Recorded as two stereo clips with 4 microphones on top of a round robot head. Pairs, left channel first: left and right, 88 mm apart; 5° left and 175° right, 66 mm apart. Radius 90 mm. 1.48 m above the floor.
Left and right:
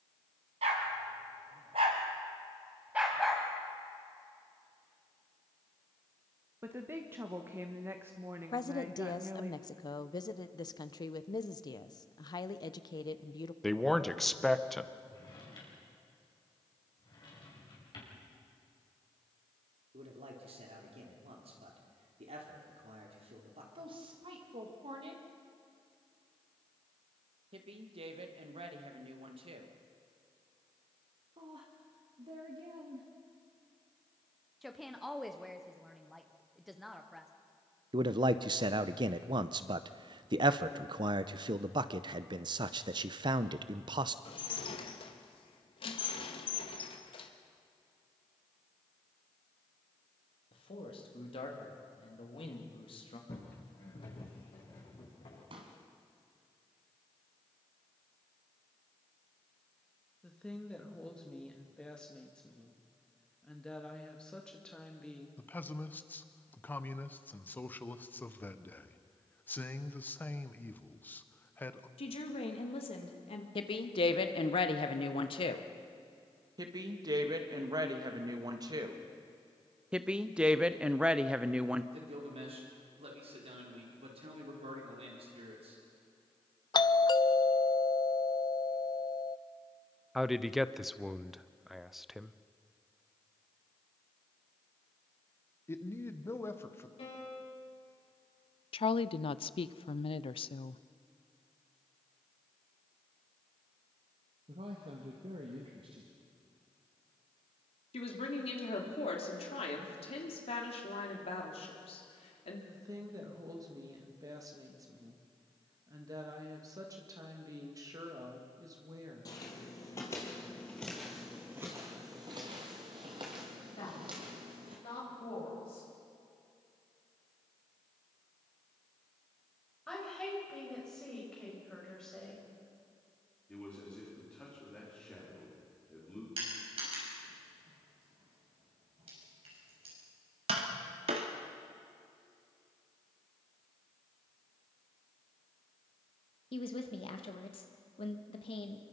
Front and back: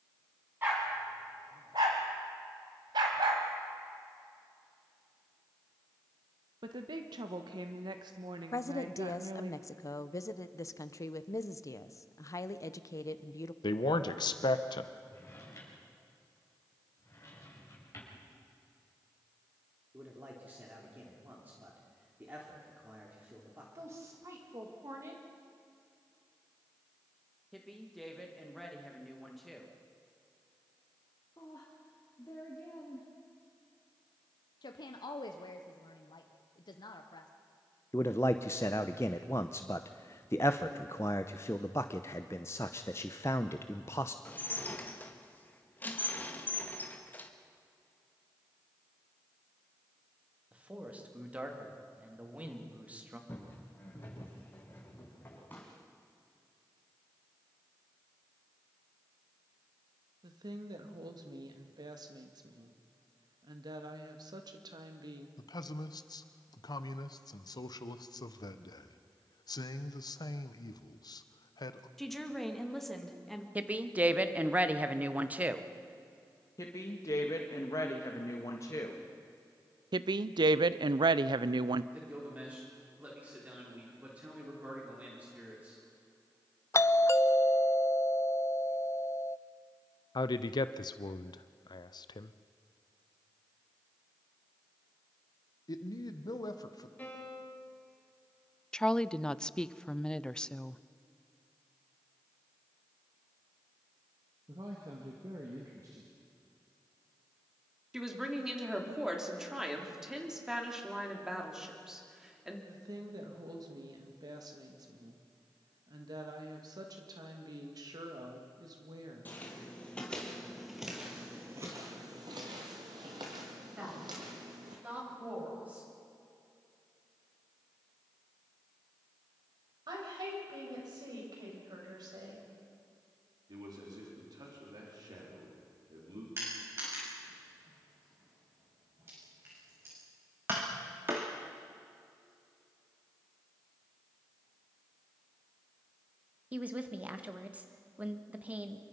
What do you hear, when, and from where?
0.6 s a dog barking: 105° right, 3 m; by 3.5 s 175° left, 2 m
6.6 s a woman speaking: 160° right, 1.3 m
8.5 s a woman speaking: 45° left, 0.9 m
13.6 s a man speaking: straight ahead, 0.9 m
15.1 s a drawer: 55° left, 5.5 m
19.9 s a man speaking: 105° right, 3.5 m
23.8 s a woman speaking: 120° right, 2.5 m
27.5 s a woman speaking: 80° right, 2.0 m
31.4 s a woman speaking: 55° right, 1.9 m
34.6 s a woman speaking: straight ahead, 1.0 m
37.9 s a man speaking: 55° right, 0.6 m
44.2 s dishes clattering: 70° left, 1.5 m
50.5 s a man speaking: 115° left, 2.5 m
53.3 s footsteps: 65° left, 4.5 m; by 55.4 s 60° left, 6 m
55.5 s a pop: 65° right, 2.5 m
60.2 s a woman speaking: 170° left, 1.8 m
65.4 s a man speaking: 20° left, 1.2 m
72.0 s a woman speaking: 95° left, 2.5 m
73.5 s a woman speaking: 120° left, 1.2 m
76.6 s a woman speaking: 45° right, 1.8 m
79.9 s a woman speaking: 170° right, 0.6 m
81.9 s a man speaking: 100° right, 4.5 m
86.7 s a doorbell: 55° left, 0.7 m
90.2 s a man speaking: 5° right, 0.6 m
95.7 s a man speaking: 25° left, 1.4 m
97.0 s a piano: 70° left, 6 m
98.7 s a woman speaking: 85° left, 0.6 m
104.5 s a man speaking: 120° right, 1.7 m
107.9 s a woman speaking: 105° left, 3 m
112.7 s a woman speaking: 145° right, 2.5 m
119.2 s footsteps: 60° left, 1.8 m; by 124.8 s 135° right, 3 m
123.8 s a woman speaking: 120° left, 7 m
129.9 s a woman speaking: 175° left, 6.5 m
133.5 s a man speaking: 170° left, 4.5 m
136.4 s crushing: 115° right, 7 m
140.5 s tapping: 105° right, 1.7 m
146.5 s a woman speaking: 120° left, 1.7 m